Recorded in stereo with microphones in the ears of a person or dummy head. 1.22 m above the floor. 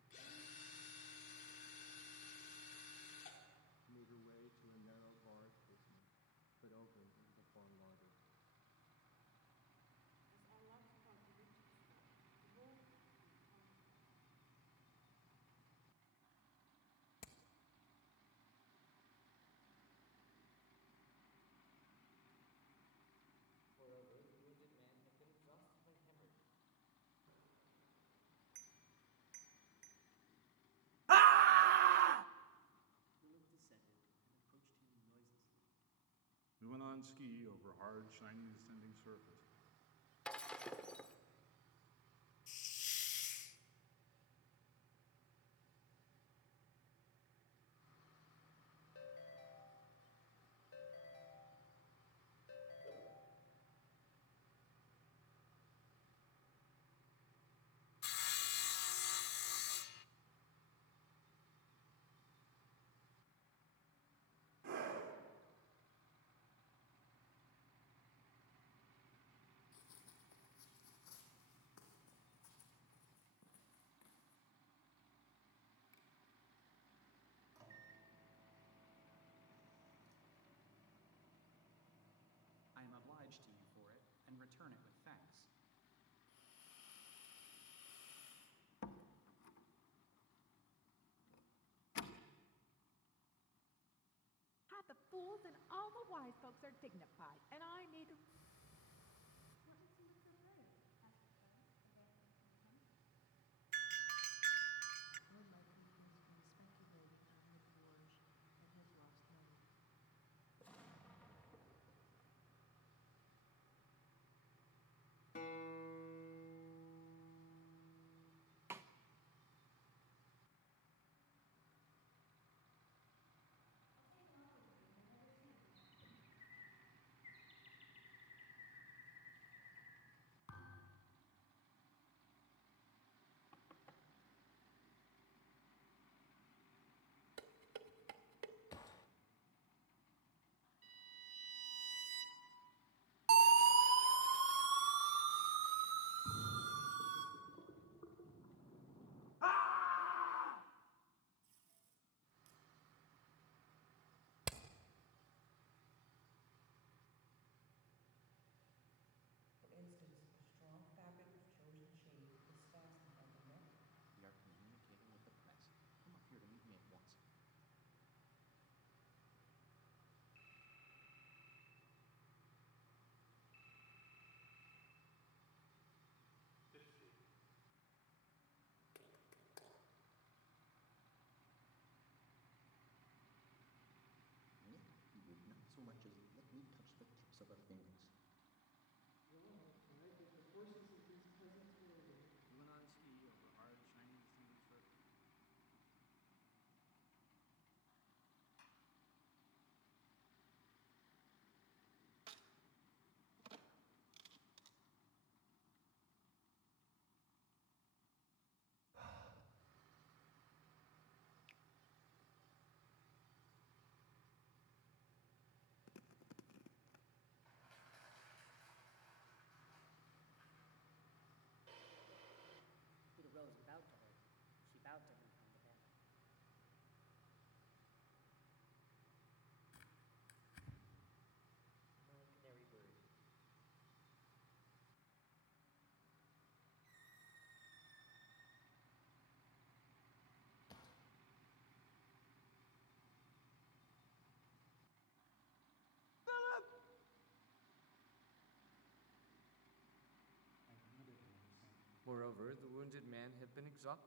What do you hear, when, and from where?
0.1 s a drill: 40° left (ahead or behind), 4.5 m
3.9 s a man speaking: 70° left (ahead or behind), 1.1 m
10.3 s a woman speaking: 40° right (ahead or behind), 4 m
17.2 s hammering: 40° left (ahead or behind), 1.4 m
23.8 s a man speaking: 30° left (ahead or behind), 4 m
27.3 s a bicycle bell: 55° right (ahead or behind), 3 m
31.1 s a scream: 50° right (ahead or behind), 0.8 m
33.2 s a man speaking: 55° right (ahead or behind), 3 m
36.6 s a man speaking: 65° right (ahead or behind), 1.7 m
40.2 s breaking glass: 5° left (ahead or behind), 1.3 m
42.5 s a hiss: 40° left (ahead or behind), 1.0 m
49.0 s a ringtone: 85° left, 3.5 m
52.8 s a whoosh: 40° left (ahead or behind), 4 m
58.0 s sawing: 55° left (ahead or behind), 0.5 m
64.6 s a scream: 60° right (ahead or behind), 4 m
69.7 s running footsteps: 65° left (ahead or behind), 3 m; by 74.4 s 80° left, 7.5 m
75.9 s a finger snap: 20° left (ahead or behind), 2.5 m
77.5 s a microwave: 20° right (ahead or behind), 2.5 m
82.8 s a man speaking: 75° right (ahead or behind), 1.8 m
86.3 s a hiss: 80° left, 4 m
88.8 s a door slam: 60° left (ahead or behind), 1.0 m
94.7 s a woman speaking: 10° left (ahead or behind), 0.7 m
98.3 s ticking: 80° left, 3 m
99.7 s a woman speaking: 80° left, 3 m
103.7 s a doorbell: 40° right (ahead or behind), 0.7 m
105.3 s a woman speaking: 75° left (ahead or behind), 1.7 m
110.6 s an explosion: 5° left (ahead or behind), 2 m
115.3 s a guitar: 35° left (ahead or behind), 1.9 m
118.7 s a snare drum: 10° right (ahead or behind), 1.0 m
124.0 s a woman speaking: 55° left (ahead or behind), 6.5 m
125.8 s a bird: 30° left (ahead or behind), 4 m
130.5 s a thud: 80° left, 5.5 m
133.5 s knocking: 10° left (ahead or behind), 1.9 m
137.4 s dishes clattering: 50° right (ahead or behind), 1.2 m
138.7 s a gunshot: 15° left (ahead or behind), 0.7 m
140.8 s a violin: 40° right (ahead or behind), 2 m
143.3 s a siren: 75° right (ahead or behind), 3 m; by 147.2 s 35° right (ahead or behind), 4 m
146.2 s a splash: 25° left (ahead or behind), 3 m
149.4 s a scream: 65° left (ahead or behind), 0.7 m
151.4 s tape being pulled: 70° right (ahead or behind), 5.5 m
154.5 s hammering: 5° right (ahead or behind), 1.2 m
159.6 s a woman speaking: 40° right (ahead or behind), 6 m
164.2 s a man speaking: 25° right (ahead or behind), 2 m
170.3 s a phone ringing: 5° left (ahead or behind), 8 m
176.7 s a man speaking: 10° left (ahead or behind), 3.5 m
178.9 s a clap: 75° left (ahead or behind), 3 m
184.6 s a man speaking: 20° right (ahead or behind), 2.5 m
189.3 s a woman speaking: 55° left (ahead or behind), 3.5 m
192.5 s a man speaking: 75° left (ahead or behind), 1.7 m
198.6 s a gunshot: 55° left (ahead or behind), 2.5 m
202.3 s a crack: 30° right (ahead or behind), 1.7 m
208.9 s breathing: 50° right (ahead or behind), 1.8 m
211.5 s a finger snap: 5° left (ahead or behind), 0.7 m
215.9 s chewing: 65° left (ahead or behind), 0.5 m
217.4 s crushing: centre (ahead or behind), 9 m
221.7 s a drawer: 30° right (ahead or behind), 2.5 m
223.2 s a man speaking: 50° right (ahead or behind), 1.7 m
229.7 s tearing paper: 65° left (ahead or behind), 2 m
232.0 s a man speaking: 5° right (ahead or behind), 3.5 m
236.8 s a squeak: 55° right (ahead or behind), 9 m
240.7 s a gunshot: 25° left (ahead or behind), 1.3 m
246.3 s a shout: 80° left, 0.9 m
250.7 s a man speaking: 10° left (ahead or behind), 2.5 m
252.1 s a man speaking: 75° right (ahead or behind), 1.2 m